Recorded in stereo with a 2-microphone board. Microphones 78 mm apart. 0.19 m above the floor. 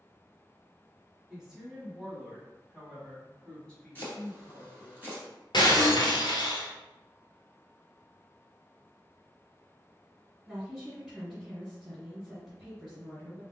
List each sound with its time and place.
1.3 s a woman speaking: 10° right (ahead or behind), 1.7 m; by 5.0 s 20° left (ahead or behind), 2 m
4.0 s chopping: 25° left (ahead or behind), 1.7 m
5.5 s breaking glass: 75° left (ahead or behind), 0.9 m
10.5 s a woman speaking: 10° right (ahead or behind), 1.8 m